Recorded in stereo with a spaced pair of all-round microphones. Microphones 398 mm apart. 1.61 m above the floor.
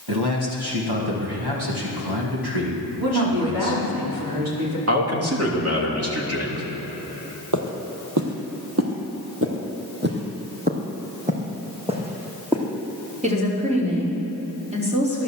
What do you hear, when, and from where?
0.1 s a man speaking: 75° right (ahead or behind), 2.5 m
2.9 s a woman speaking: 60° right (ahead or behind), 4.5 m
4.9 s a man speaking: 40° right (ahead or behind), 2.5 m
7.5 s footsteps: 50° right (ahead or behind), 2.5 m; by 12.6 s 10° right (ahead or behind), 4.5 m
13.2 s a woman speaking: 15° right (ahead or behind), 4.5 m